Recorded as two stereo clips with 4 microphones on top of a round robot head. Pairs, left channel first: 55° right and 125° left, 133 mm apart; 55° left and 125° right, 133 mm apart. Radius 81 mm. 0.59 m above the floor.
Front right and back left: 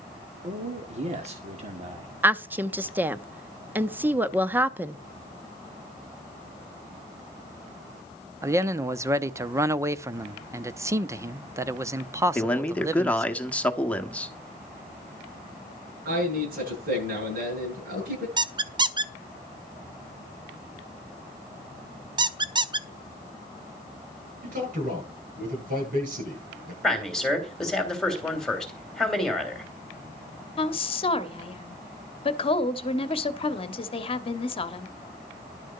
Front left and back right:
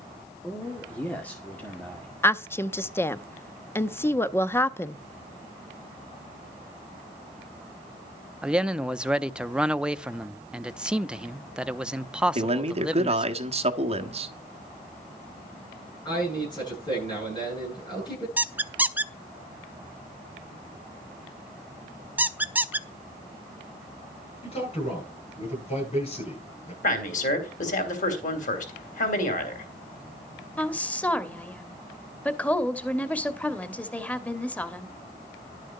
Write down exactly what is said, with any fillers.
Oh, yes, returned I. Ask him to stamp, and see what will happen. Olenin was ready to run away from them, and it seemed to him that it was impossible to live in this. They lend me their good eyes and supple limbs. I need such a thing now and then, and I'll keep it. You talked to Rom with a vivacity. Remind me, sir. Let's have the first one first. How many are there? Oh, sorry, I am. But colds were never so prevalent as they have been this autumn.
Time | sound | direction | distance
0.4 | a man speaking | 130° left | 1.9 m
2.2 | a woman speaking | 80° left | 0.6 m
8.4 | a man speaking | 160° left | 0.6 m
12.3 | a man speaking | 135° right | 1.3 m
16.1 | a man speaking | 115° left | 9.5 m
18.4 | a squeak | 165° left | 0.7 m
24.4 | a man speaking | 100° left | 10 m
26.8 | a man speaking | 30° left | 3 m
30.6 | a woman speaking | 20° right | 1.2 m